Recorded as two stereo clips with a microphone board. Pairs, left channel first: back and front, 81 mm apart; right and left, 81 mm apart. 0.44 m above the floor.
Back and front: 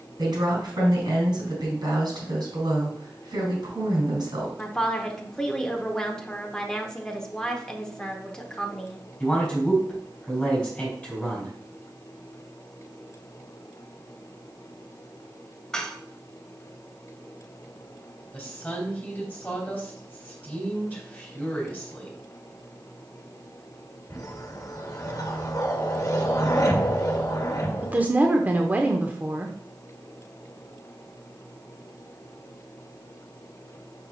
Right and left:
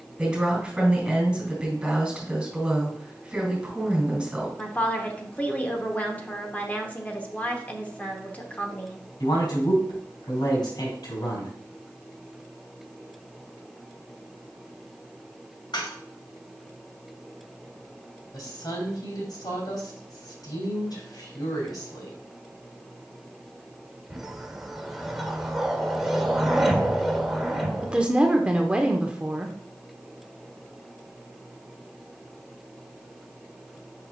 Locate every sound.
0.2 s a woman speaking: 10° left, 4 m
4.6 s a woman speaking: 110° right, 0.9 m
9.2 s a man speaking: 105° right, 4.5 m
15.7 s dishes clattering: 100° right, 1.2 m
18.3 s a woman speaking: 110° right, 3 m
24.1 s a whoosh: 175° left, 1.3 m
27.8 s a woman speaking: 30° left, 0.8 m